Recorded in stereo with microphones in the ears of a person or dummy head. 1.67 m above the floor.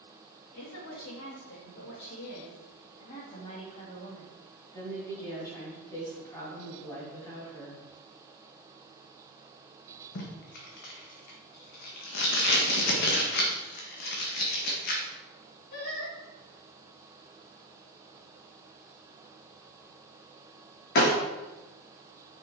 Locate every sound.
0.6 s a woman speaking: 80° left, 3 m; by 4.4 s 20° left (ahead or behind), 3.5 m
4.7 s a woman speaking: 15° left (ahead or behind), 5.5 m
10.2 s tape being pulled: 55° left (ahead or behind), 1.6 m
15.7 s singing: 75° left (ahead or behind), 4 m
20.9 s breaking glass: 55° left (ahead or behind), 2.5 m